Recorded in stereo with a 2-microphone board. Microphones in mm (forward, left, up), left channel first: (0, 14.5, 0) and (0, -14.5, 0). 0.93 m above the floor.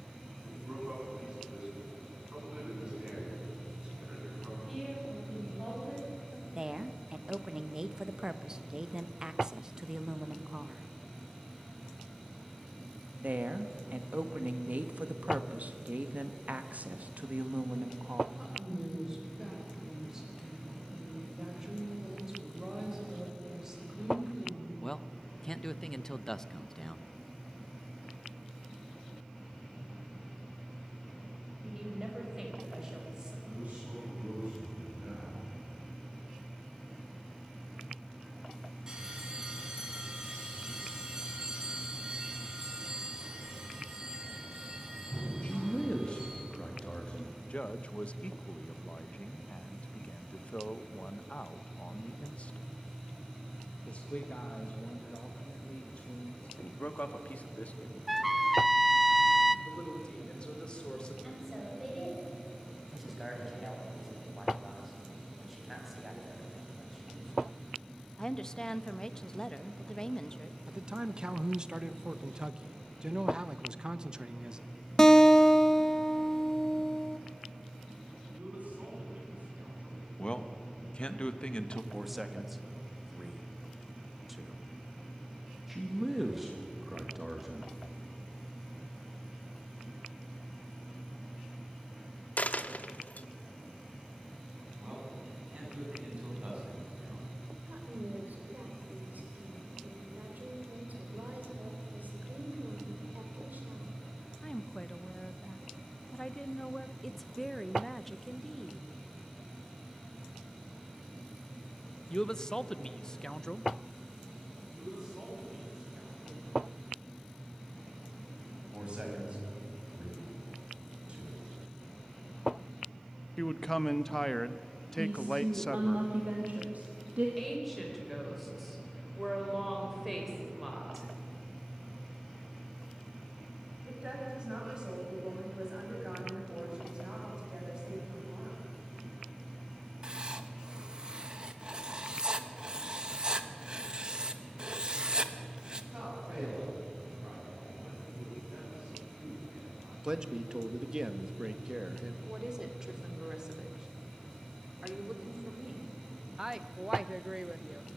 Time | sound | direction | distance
0.4 | a man speaking | 35° right (ahead or behind) | 8.5 m
4.7 | a woman speaking | 5° right (ahead or behind) | 7 m
6.5 | a woman speaking | 25° right (ahead or behind) | 1.0 m
13.2 | a woman speaking | 65° right (ahead or behind) | 1.4 m
18.3 | a woman speaking | 15° right (ahead or behind) | 4.5 m
24.8 | a man speaking | 15° left (ahead or behind) | 0.6 m
31.6 | a woman speaking | 25° right (ahead or behind) | 5.5 m
33.5 | a man speaking | 60° right (ahead or behind) | 7 m
38.9 | a bell | 20° right (ahead or behind) | 9.5 m
45.4 | a man speaking | 35° left (ahead or behind) | 1.8 m
47.4 | a man speaking | 45° left (ahead or behind) | 0.8 m
53.9 | a man speaking | 50° left (ahead or behind) | 1.6 m
56.6 | a man speaking | 55° left (ahead or behind) | 1.7 m
58.1 | a trumpet | centre (ahead or behind) | 0.5 m
59.6 | a woman speaking | 35° left (ahead or behind) | 3.5 m
61.2 | a woman speaking | centre (ahead or behind) | 6 m
62.9 | a man speaking | centre (ahead or behind) | 5 m
68.2 | a woman speaking | 25° left (ahead or behind) | 0.8 m
70.7 | a man speaking | 30° right (ahead or behind) | 0.9 m
75.0 | a guitar | 15° left (ahead or behind) | 0.5 m
78.3 | a man speaking | 65° right (ahead or behind) | 7 m
80.2 | a man speaking | 35° left (ahead or behind) | 1.3 m
81.9 | a man speaking | 5° right (ahead or behind) | 1.7 m
85.7 | a man speaking | 5° right (ahead or behind) | 1.5 m
92.4 | a dropped coin | 65° left (ahead or behind) | 0.8 m
94.8 | a man speaking | 50° right (ahead or behind) | 7.5 m
97.7 | a woman speaking | 75° right (ahead or behind) | 4 m
104.4 | a woman speaking | 20° left (ahead or behind) | 0.7 m
107.0 | a woman speaking | 5° left (ahead or behind) | 0.7 m
112.1 | a man speaking | 25° left (ahead or behind) | 0.6 m
114.7 | a man speaking | 25° right (ahead or behind) | 7.5 m
118.7 | a man speaking | 45° right (ahead or behind) | 5.5 m
123.4 | a man speaking | 15° left (ahead or behind) | 0.6 m
125.0 | a woman speaking | 65° right (ahead or behind) | 1.8 m
127.4 | a woman speaking | centre (ahead or behind) | 3.5 m
133.8 | a woman speaking | 30° right (ahead or behind) | 6 m
140.0 | writing | 35° right (ahead or behind) | 1.2 m
145.9 | a man speaking | 45° right (ahead or behind) | 7 m
150.0 | a man speaking | 30° right (ahead or behind) | 1.2 m
152.2 | a woman speaking | 25° right (ahead or behind) | 2.5 m
156.4 | a woman speaking | 20° right (ahead or behind) | 0.5 m